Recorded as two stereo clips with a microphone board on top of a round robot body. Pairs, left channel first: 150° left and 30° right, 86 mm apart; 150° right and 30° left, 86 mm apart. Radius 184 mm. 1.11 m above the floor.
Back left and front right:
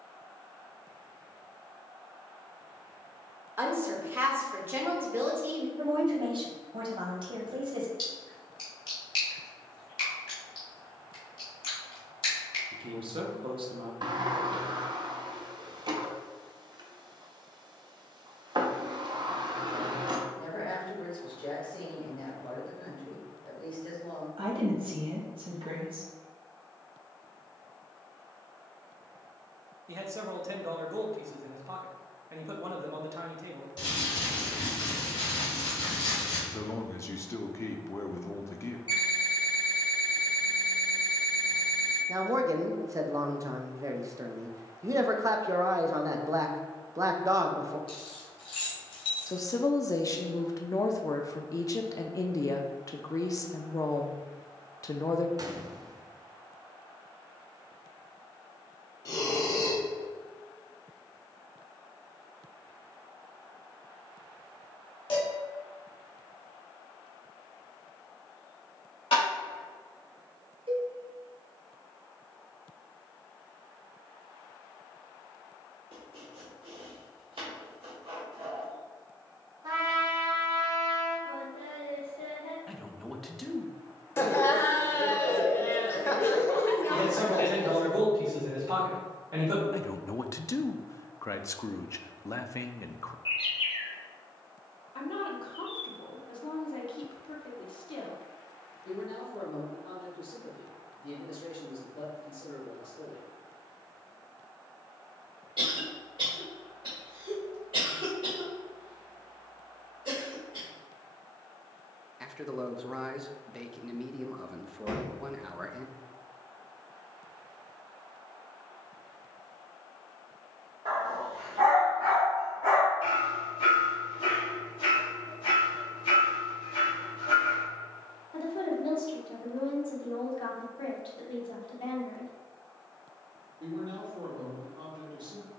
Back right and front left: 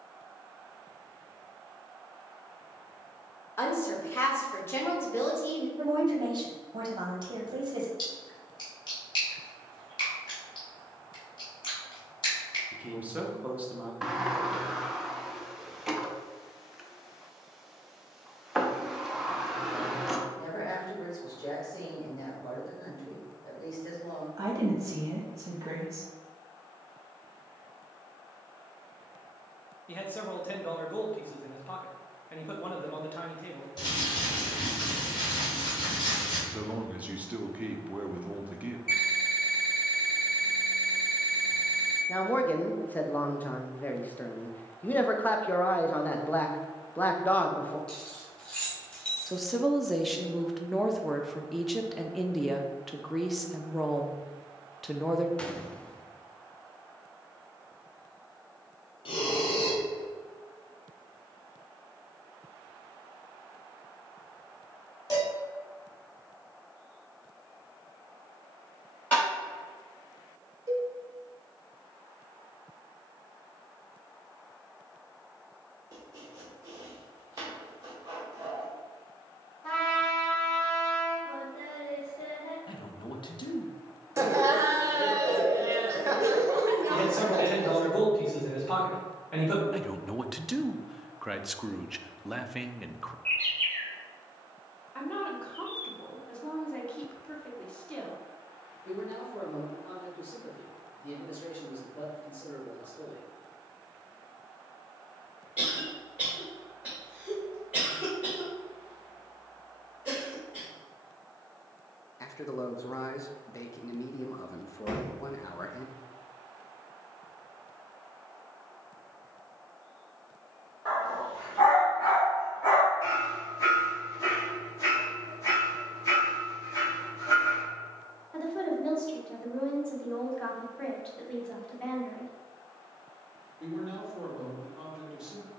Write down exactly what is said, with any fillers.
Unsurpassed for general stability. For more information or to volunteer, please visit. You came so close to my. Never afterwards was Jack seen in that part of the country, at least as long. I didn't see it, said Grace. He had several ten dollar gold pieces in his pocket, and he put one of them on the tiny table. So long as you still keep wherewithal to give. Now, Morgan, said Long John very sternly, you never clapped your eyes on that black, black dog before. So civilization moved northward from Egypt and India to Greece and Rome, to northern... I don't know what to do. He had several ten dollar gold pieces in his pocket, and he put... I don't know what to do, cried Scrooge, laughing and... Cr- I'm not uncomfortable as long as I keep perfectly still. We were now for a moment an object of sympathy. The administration was the butt of considerable hostility. After the loaves rise, bake in a medium oven for one hour and... At the foot of Mill Street are the ruins of the old Gothic bridge that leads up to Banbury. We were now for a moment an object of sympathy.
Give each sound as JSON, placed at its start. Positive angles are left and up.
{"t": 3.6, "sound": "a woman speaking", "azimuth_deg": -90, "distance_m": 1.2}
{"t": 5.8, "sound": "a woman speaking", "azimuth_deg": -5, "distance_m": 0.9}
{"t": 8.0, "sound": "a splash", "azimuth_deg": 175, "distance_m": 1.1}
{"t": 12.7, "sound": "a man speaking", "azimuth_deg": -45, "distance_m": 0.8}
{"t": 14.0, "sound": "a sliding door", "azimuth_deg": -55, "distance_m": 0.7}
{"t": 20.4, "sound": "a woman speaking", "azimuth_deg": 165, "distance_m": 1.9}
{"t": 24.4, "sound": "a woman speaking", "azimuth_deg": -25, "distance_m": 1.3}
{"t": 29.9, "sound": "a man speaking", "azimuth_deg": -80, "distance_m": 0.9}
{"t": 33.8, "sound": "crumpling", "azimuth_deg": 170, "distance_m": 1.5}
{"t": 36.5, "sound": "a man speaking", "azimuth_deg": 100, "distance_m": 0.6}
{"t": 38.9, "sound": "an alarm clock", "azimuth_deg": 130, "distance_m": 2.0}
{"t": 42.1, "sound": "a man speaking", "azimuth_deg": -80, "distance_m": 0.6}
{"t": 47.9, "sound": "keys jangling", "azimuth_deg": 130, "distance_m": 0.8}
{"t": 49.3, "sound": "a woman speaking", "azimuth_deg": 120, "distance_m": 0.6}
{"t": 55.4, "sound": "a gunshot", "azimuth_deg": -70, "distance_m": 0.5}
{"t": 59.0, "sound": "breathing", "azimuth_deg": -160, "distance_m": 0.8}
{"t": 65.1, "sound": "dishes clattering", "azimuth_deg": 160, "distance_m": 1.8}
{"t": 69.1, "sound": "tapping", "azimuth_deg": 135, "distance_m": 1.6}
{"t": 70.7, "sound": "a cowbell", "azimuth_deg": -20, "distance_m": 0.9}
{"t": 75.9, "sound": "chopping", "azimuth_deg": -25, "distance_m": 0.6}
{"t": 79.6, "sound": "a trumpet", "azimuth_deg": -70, "distance_m": 1.4}
{"t": 81.2, "sound": "singing", "azimuth_deg": 150, "distance_m": 1.8}
{"t": 82.7, "sound": "a man speaking", "azimuth_deg": -120, "distance_m": 0.6}
{"t": 84.2, "sound": "laughter", "azimuth_deg": 85, "distance_m": 0.7}
{"t": 86.9, "sound": "a man speaking", "azimuth_deg": -75, "distance_m": 1.5}
{"t": 89.7, "sound": "a man speaking", "azimuth_deg": 115, "distance_m": 0.5}
{"t": 93.2, "sound": "a bird", "azimuth_deg": 140, "distance_m": 0.9}
{"t": 95.0, "sound": "a woman speaking", "azimuth_deg": 135, "distance_m": 0.9}
{"t": 98.8, "sound": "a man speaking", "azimuth_deg": 140, "distance_m": 1.9}
{"t": 105.6, "sound": "a cough", "azimuth_deg": -45, "distance_m": 1.9}
{"t": 112.2, "sound": "a man speaking", "azimuth_deg": -110, "distance_m": 0.6}
{"t": 114.9, "sound": "a thud", "azimuth_deg": -60, "distance_m": 1.4}
{"t": 120.8, "sound": "a dog barking", "azimuth_deg": -55, "distance_m": 0.8}
{"t": 123.0, "sound": "hammering", "azimuth_deg": 155, "distance_m": 1.4}
{"t": 128.3, "sound": "a woman speaking", "azimuth_deg": 130, "distance_m": 1.0}
{"t": 133.6, "sound": "a man speaking", "azimuth_deg": -50, "distance_m": 1.6}